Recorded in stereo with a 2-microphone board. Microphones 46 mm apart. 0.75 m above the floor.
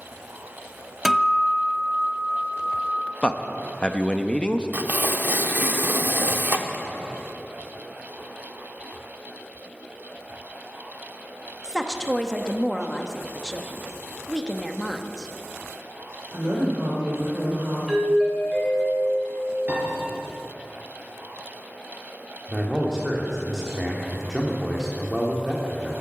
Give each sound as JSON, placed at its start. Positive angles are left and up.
{"t": 1.1, "sound": "a guitar", "side_deg": -10, "distance_m": 0.6}
{"t": 3.2, "sound": "a man speaking", "side_deg": 20, "distance_m": 0.8}
{"t": 4.7, "sound": "tearing paper", "side_deg": -45, "distance_m": 0.8}
{"t": 11.6, "sound": "a woman speaking", "side_deg": 10, "distance_m": 0.9}
{"t": 16.3, "sound": "a woman speaking", "side_deg": -45, "distance_m": 2.5}
{"t": 17.9, "sound": "a doorbell", "side_deg": -15, "distance_m": 4.5}
{"t": 19.7, "sound": "a piano", "side_deg": -40, "distance_m": 3.5}
{"t": 22.5, "sound": "a man speaking", "side_deg": -5, "distance_m": 1.5}